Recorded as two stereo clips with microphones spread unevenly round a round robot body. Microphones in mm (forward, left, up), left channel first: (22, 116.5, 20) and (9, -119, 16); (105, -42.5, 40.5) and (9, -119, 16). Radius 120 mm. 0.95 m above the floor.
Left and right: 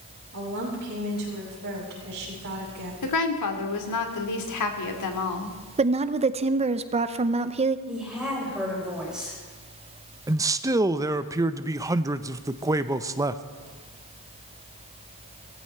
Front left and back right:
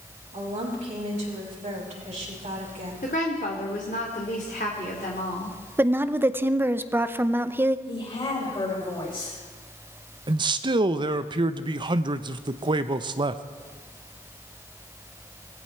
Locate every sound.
0.3 s a woman speaking: 140° right, 6.5 m
3.0 s a woman speaking: 90° left, 2.5 m
5.8 s a woman speaking: 120° right, 0.6 m
7.9 s a woman speaking: 5° right, 4 m
10.3 s a man speaking: 165° right, 0.6 m